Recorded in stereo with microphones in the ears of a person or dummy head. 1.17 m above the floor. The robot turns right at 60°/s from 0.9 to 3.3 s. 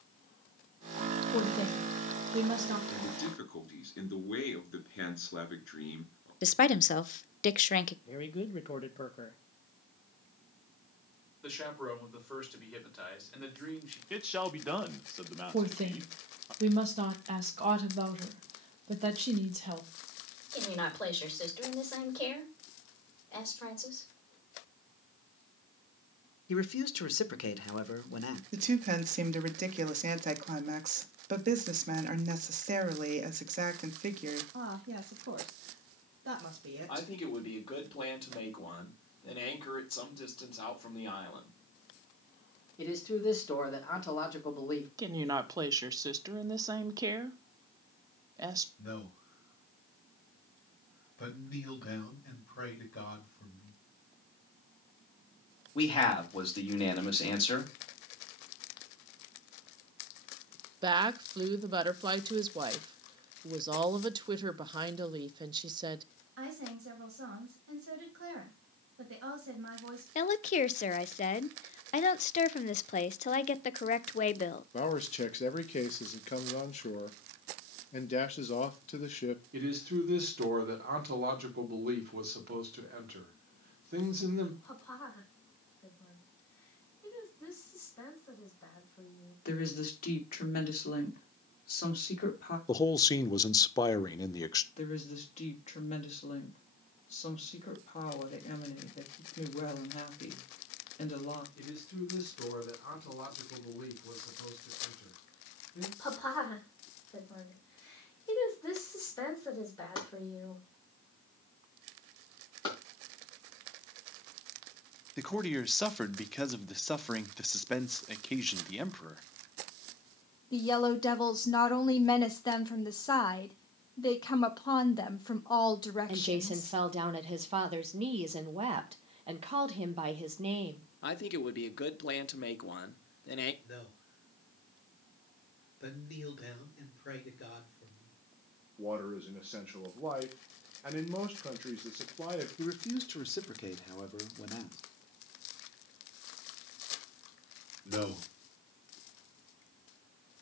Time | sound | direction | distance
1.3 | a woman speaking | 140° left | 2 m
2.9 | a man speaking | 80° left | 2.5 m
6.4 | a woman speaking | 40° left (ahead or behind) | 0.7 m
8.1 | a man speaking | 30° left (ahead or behind) | 1.0 m
11.4 | a man speaking | 5° left (ahead or behind) | 3.5 m
14.1 | a man speaking | 5° right (ahead or behind) | 1.1 m
15.5 | a woman speaking | 30° right (ahead or behind) | 1.6 m
20.5 | a woman speaking | 20° left (ahead or behind) | 5 m
26.5 | a man speaking | 85° left | 1.1 m
28.5 | a woman speaking | 50° right (ahead or behind) | 1.2 m
34.5 | a woman speaking | 65° right (ahead or behind) | 1.4 m
36.9 | a man speaking | 30° left (ahead or behind) | 3.5 m
42.8 | a man speaking | 20° left (ahead or behind) | 2.5 m
45.0 | a woman speaking | 20° right (ahead or behind) | 0.8 m
48.8 | a man speaking | 50° left (ahead or behind) | 5 m
55.8 | a man speaking | 30° left (ahead or behind) | 2.5 m
60.8 | a woman speaking | 30° right (ahead or behind) | 0.6 m
66.4 | a woman speaking | 75° right (ahead or behind) | 2 m
70.2 | a woman speaking | 40° left (ahead or behind) | 0.6 m
74.7 | a man speaking | 35° left (ahead or behind) | 1.0 m
79.5 | a man speaking | 45° right (ahead or behind) | 2.5 m
84.6 | a woman speaking | 20° left (ahead or behind) | 5.5 m
89.5 | a woman speaking | 50° left (ahead or behind) | 2.5 m
92.7 | a man speaking | 15° left (ahead or behind) | 0.7 m
94.8 | a woman speaking | 35° left (ahead or behind) | 2 m
101.6 | a man speaking | 60° left (ahead or behind) | 4 m
106.0 | a woman speaking | 20° left (ahead or behind) | 3 m
110.0 | chopping | 30° left (ahead or behind) | 4.5 m
115.2 | a man speaking | 5° right (ahead or behind) | 0.6 m
120.5 | a woman speaking | 25° left (ahead or behind) | 1.0 m
126.1 | a woman speaking | 25° right (ahead or behind) | 1.1 m
131.0 | a man speaking | 50° left (ahead or behind) | 0.8 m
133.6 | a man speaking | 60° left (ahead or behind) | 5 m
138.8 | a man speaking | 5° right (ahead or behind) | 1.2 m
142.6 | a man speaking | 15° left (ahead or behind) | 0.8 m
147.8 | a man speaking | 35° right (ahead or behind) | 2.5 m